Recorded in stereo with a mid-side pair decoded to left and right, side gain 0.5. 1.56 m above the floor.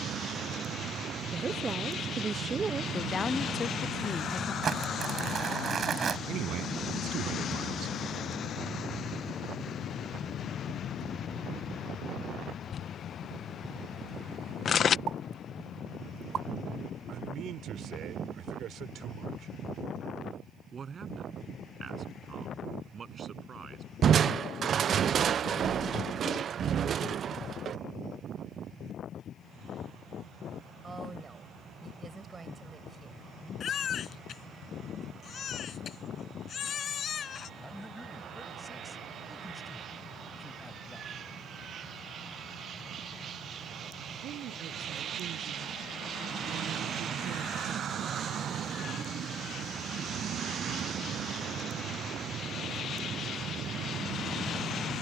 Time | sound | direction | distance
1.3 | a woman speaking | 30° right | ?
2.9 | a woman speaking | 35° left | ?
4.6 | crumpling | 45° right | ?
6.3 | a man speaking | 65° right | ?
12.7 | crumpling | 50° left | ?
15.1 | a pop | 55° right | ?
17.1 | a man speaking | 65° right | ?
20.7 | a man speaking | 40° right | ?
24.0 | crushing | 50° right | ?
30.8 | a woman speaking | 30° right | ?
33.6 | a baby crying | 50° left | ?
37.6 | a man speaking | 5° left | ?
44.2 | a woman speaking | 65° right | ?